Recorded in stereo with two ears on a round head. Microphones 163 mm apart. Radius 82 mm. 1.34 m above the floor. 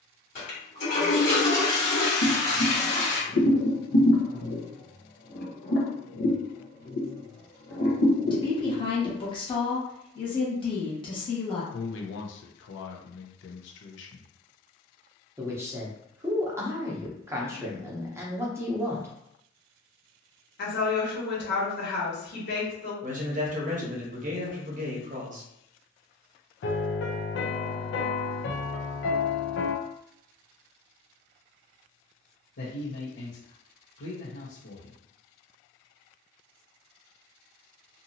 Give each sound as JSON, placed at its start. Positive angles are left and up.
{"t": 0.3, "sound": "a toilet flushing", "side_deg": 45, "distance_m": 1.8}
{"t": 2.2, "sound": "boiling", "side_deg": 60, "distance_m": 1.0}
{"t": 8.3, "sound": "a woman speaking", "side_deg": 30, "distance_m": 1.4}
{"t": 11.7, "sound": "a man speaking", "side_deg": 65, "distance_m": 0.7}
{"t": 15.4, "sound": "a man speaking", "side_deg": -15, "distance_m": 0.8}
{"t": 20.6, "sound": "a woman speaking", "side_deg": 60, "distance_m": 1.5}
{"t": 23.0, "sound": "a man speaking", "side_deg": -40, "distance_m": 0.9}
{"t": 26.6, "sound": "a piano", "side_deg": 60, "distance_m": 0.6}
{"t": 32.6, "sound": "a man speaking", "side_deg": 65, "distance_m": 1.1}